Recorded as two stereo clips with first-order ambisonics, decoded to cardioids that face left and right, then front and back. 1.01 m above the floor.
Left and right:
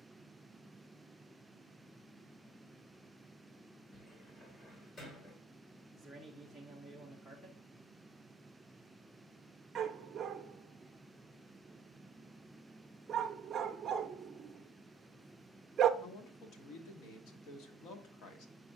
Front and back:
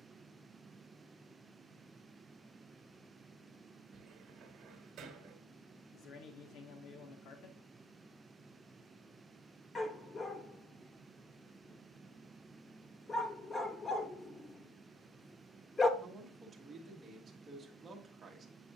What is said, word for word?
Is there anything I'm going to do on the carpet? How wonderful to read the names of those who loved Christ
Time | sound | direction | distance
3.9 | a cupboard door | 150° left | 1.2 m
5.9 | a man speaking | 15° left | 0.8 m
9.8 | a dog barking | 60° right | 0.6 m
16.0 | a man speaking | 115° left | 1.2 m